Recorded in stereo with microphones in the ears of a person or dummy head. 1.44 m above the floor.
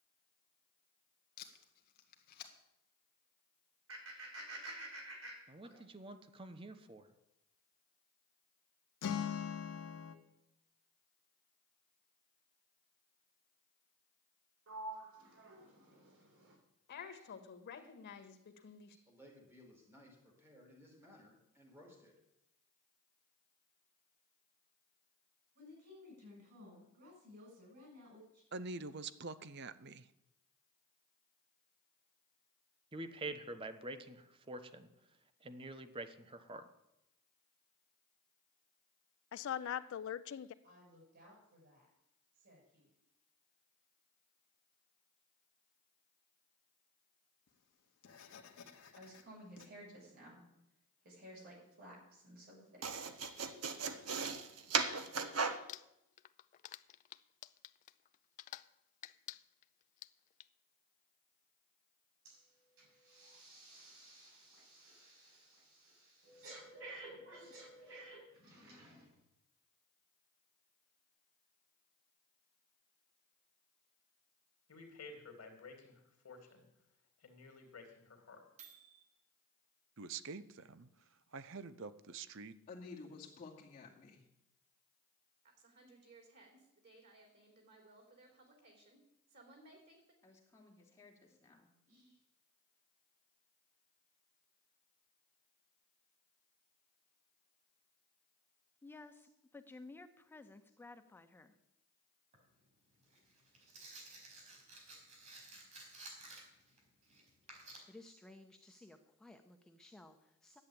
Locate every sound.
1.4 s tape being pulled: 45° left (ahead or behind), 1.6 m
3.9 s laughter: 85° right, 5.5 m
5.5 s a man speaking: 25° right (ahead or behind), 0.9 m
9.0 s a guitar: 75° left (ahead or behind), 1.2 m
14.7 s a sliding door: 75° right (ahead or behind), 2.5 m
16.9 s a woman speaking: 60° left (ahead or behind), 1.6 m
19.1 s a man speaking: 15° right (ahead or behind), 5 m
25.6 s a woman speaking: 65° right (ahead or behind), 7.5 m
28.5 s a woman speaking: 55° right (ahead or behind), 0.6 m
32.9 s a man speaking: 30° right (ahead or behind), 1.1 m
39.3 s a woman speaking: 75° left (ahead or behind), 0.7 m
40.6 s a woman speaking: 60° right (ahead or behind), 8 m
47.5 s writing: 85° left, 1.5 m
49.0 s a woman speaking: 55° right (ahead or behind), 7 m
52.8 s chopping: 80° right, 1.1 m
55.7 s crumpling: 40° left (ahead or behind), 0.5 m
62.2 s breathing: 80° right, 7 m
68.3 s a drawer: 75° right (ahead or behind), 8 m
74.7 s a man speaking: 80° left, 2.5 m
78.6 s a microwave: 45° right (ahead or behind), 2.5 m
80.0 s a man speaking: 70° right (ahead or behind), 0.8 m
82.7 s a woman speaking: 35° left (ahead or behind), 2.5 m
85.5 s a woman speaking: 55° right (ahead or behind), 3 m
90.2 s a woman speaking: 15° left (ahead or behind), 3.5 m
91.9 s whispering: 50° right (ahead or behind), 3 m
98.8 s a woman speaking: 10° left (ahead or behind), 0.9 m
102.3 s tearing paper: 45° right (ahead or behind), 4.5 m
107.9 s a woman speaking: centre (ahead or behind), 0.8 m